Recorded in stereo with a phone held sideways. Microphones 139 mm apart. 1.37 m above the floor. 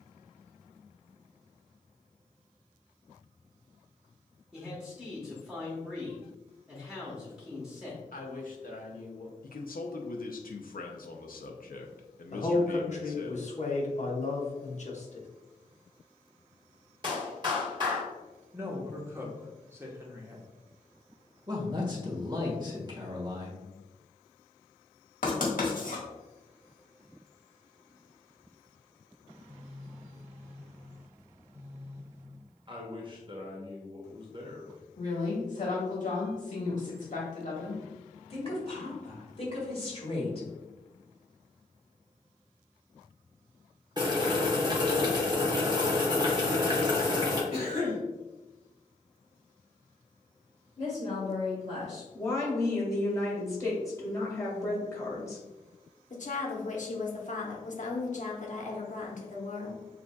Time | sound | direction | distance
4.5 | a man speaking | 5° right (ahead or behind) | 1.1 m
8.1 | a man speaking | 65° left (ahead or behind) | 1.1 m
9.4 | a man speaking | 75° left (ahead or behind) | 0.5 m
12.3 | a man speaking | 55° left (ahead or behind) | 1.1 m
17.0 | a clap | 30° right (ahead or behind) | 1.9 m
18.5 | a woman speaking | 20° right (ahead or behind) | 1.1 m
21.5 | a man speaking | 30° right (ahead or behind) | 1.4 m
25.2 | writing | 70° left (ahead or behind) | 1.4 m
29.3 | a phone buzzing | 20° right (ahead or behind) | 0.6 m
32.7 | a man speaking | 35° right (ahead or behind) | 0.9 m
35.0 | a woman speaking | 65° left (ahead or behind) | 1.3 m
38.3 | a woman speaking | 45° left (ahead or behind) | 1.9 m
44.0 | boiling | 30° right (ahead or behind) | 1.1 m
47.5 | a cough | 85° left | 1.6 m
50.8 | a woman speaking | 55° left (ahead or behind) | 2 m
52.1 | a woman speaking | 20° left (ahead or behind) | 1.6 m
56.1 | a woman speaking | 60° left (ahead or behind) | 1.1 m